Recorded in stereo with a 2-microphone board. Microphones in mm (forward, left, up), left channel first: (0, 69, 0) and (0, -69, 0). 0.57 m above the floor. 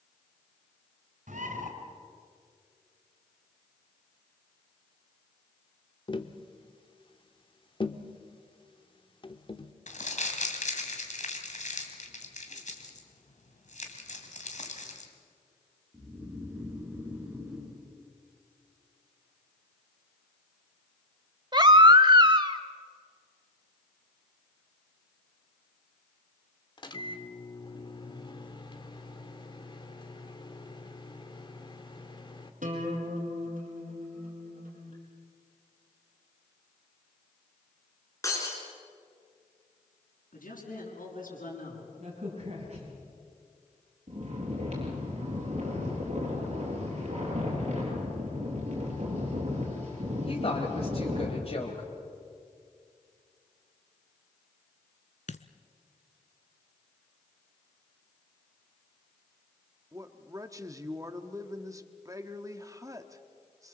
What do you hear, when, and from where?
1.3 s a bird: 70° right (ahead or behind), 3 m
6.1 s tapping: 35° left (ahead or behind), 1.0 m
9.9 s crumpling: 60° left (ahead or behind), 2.5 m
15.9 s snoring: 10° right (ahead or behind), 4 m
21.5 s a baby crying: 35° right (ahead or behind), 1.0 m
26.8 s a microwave: 35° left (ahead or behind), 1.5 m
32.6 s a guitar: 70° right (ahead or behind), 4 m
38.2 s breaking glass: 25° left (ahead or behind), 5 m
40.3 s a man speaking: 80° left, 6 m
42.0 s a crack: 45° right (ahead or behind), 5.5 m
44.1 s snoring: 50° right (ahead or behind), 7 m
50.3 s a woman speaking: 45° left (ahead or behind), 2.5 m
55.3 s a dropped coin: 60° left (ahead or behind), 0.8 m
59.9 s a man speaking: 25° right (ahead or behind), 1.2 m